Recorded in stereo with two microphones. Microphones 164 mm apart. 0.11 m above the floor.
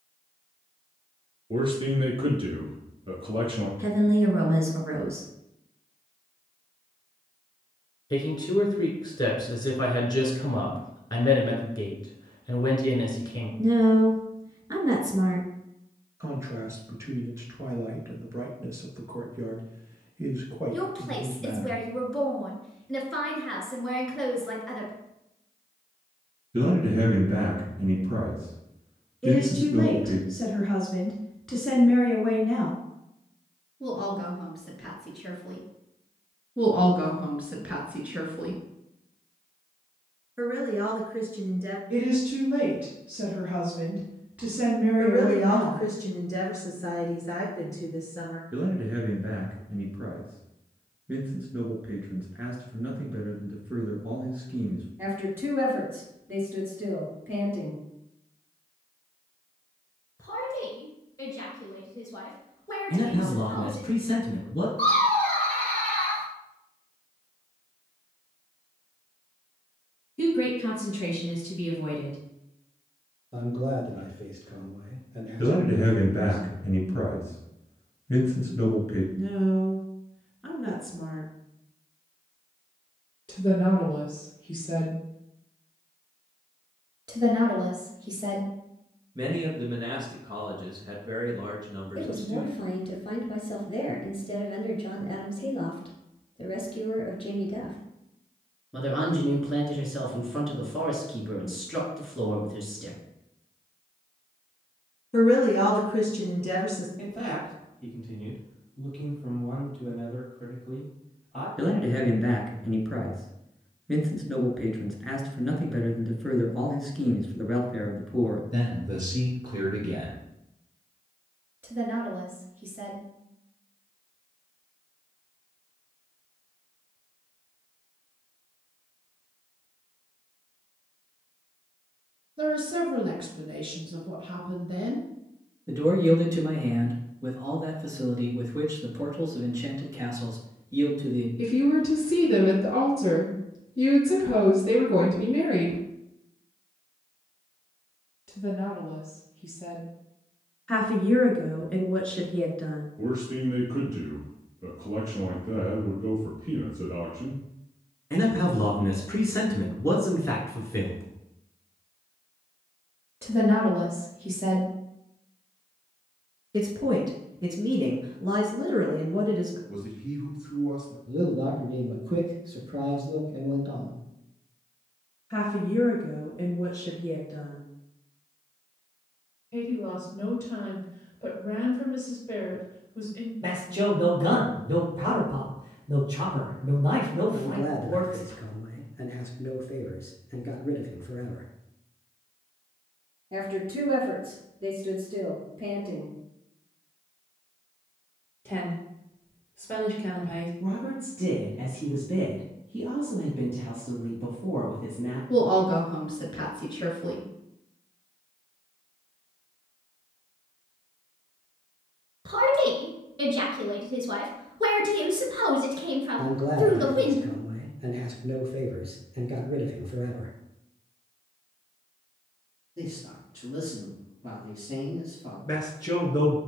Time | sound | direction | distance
1.5 | a man speaking | 30° right (ahead or behind) | 1.3 m
3.8 | a woman speaking | 15° right (ahead or behind) | 1.2 m
8.1 | a man speaking | 25° left (ahead or behind) | 1.2 m
13.6 | a woman speaking | 20° right (ahead or behind) | 1.2 m
16.2 | a man speaking | 20° right (ahead or behind) | 1.2 m
20.7 | a woman speaking | centre (ahead or behind) | 1.3 m
26.5 | a man speaking | 35° right (ahead or behind) | 2 m
29.2 | a woman speaking | centre (ahead or behind) | 1.1 m
33.8 | a woman speaking | centre (ahead or behind) | 1.8 m
36.6 | a woman speaking | 10° right (ahead or behind) | 1.2 m
40.4 | a woman speaking | 15° right (ahead or behind) | 1.2 m
41.9 | a woman speaking | 10° right (ahead or behind) | 1.7 m
45.0 | a woman speaking | 20° left (ahead or behind) | 1.5 m
48.5 | a man speaking | 10° right (ahead or behind) | 1.1 m
55.0 | a woman speaking | 15° right (ahead or behind) | 1.9 m
60.2 | a woman speaking | 20° left (ahead or behind) | 1.7 m
62.9 | a man speaking | 30° left (ahead or behind) | 1.7 m
64.8 | laughter | 10° left (ahead or behind) | 1.7 m
70.2 | a woman speaking | 25° left (ahead or behind) | 2 m
73.3 | a man speaking | 20° right (ahead or behind) | 2 m
75.4 | a man speaking | 15° left (ahead or behind) | 1.7 m
79.1 | a woman speaking | centre (ahead or behind) | 1.2 m
83.3 | a woman speaking | 25° left (ahead or behind) | 2.5 m
87.1 | a woman speaking | 25° right (ahead or behind) | 1.5 m
89.2 | a man speaking | 25° right (ahead or behind) | 1.2 m
92.0 | a woman speaking | 35° left (ahead or behind) | 1.4 m
98.7 | a woman speaking | centre (ahead or behind) | 1.6 m
105.1 | a woman speaking | 35° left (ahead or behind) | 1.8 m
107.0 | a man speaking | centre (ahead or behind) | 2.5 m
111.6 | a man speaking | centre (ahead or behind) | 1.1 m
118.5 | a man speaking | 25° right (ahead or behind) | 1.8 m
121.6 | a woman speaking | 15° right (ahead or behind) | 2 m
132.4 | a woman speaking | 30° right (ahead or behind) | 1.3 m
135.7 | a man speaking | 20° right (ahead or behind) | 1.5 m
141.4 | a woman speaking | 25° left (ahead or behind) | 1.7 m
148.3 | a woman speaking | 20° left (ahead or behind) | 2.5 m
150.7 | a woman speaking | 5° left (ahead or behind) | 1.1 m
153.0 | a man speaking | 20° right (ahead or behind) | 1.3 m
158.1 | a man speaking | 20° left (ahead or behind) | 1.1 m
163.2 | a woman speaking | 15° right (ahead or behind) | 1.6 m
166.5 | a man speaking | 25° right (ahead or behind) | 1.1 m
169.7 | a man speaking | 5° right (ahead or behind) | 1.5 m
171.1 | a man speaking | 30° right (ahead or behind) | 1.2 m
175.3 | a woman speaking | 20° left (ahead or behind) | 1.9 m
179.5 | a woman speaking | 15° left (ahead or behind) | 2 m
183.4 | a man speaking | 25° right (ahead or behind) | 2.5 m
187.3 | a man speaking | 15° left (ahead or behind) | 1.1 m
193.3 | a woman speaking | 35° right (ahead or behind) | 1.7 m
198.4 | a woman speaking | 15° left (ahead or behind) | 2.0 m
200.6 | a woman speaking | 15° right (ahead or behind) | 1.9 m
205.3 | a woman speaking | 30° left (ahead or behind) | 1.4 m
212.2 | a woman speaking | 30° right (ahead or behind) | 1.2 m
216.2 | a man speaking | 35° right (ahead or behind) | 1.5 m
222.8 | a man speaking | 20° right (ahead or behind) | 2 m
225.5 | a man speaking | 25° left (ahead or behind) | 1.2 m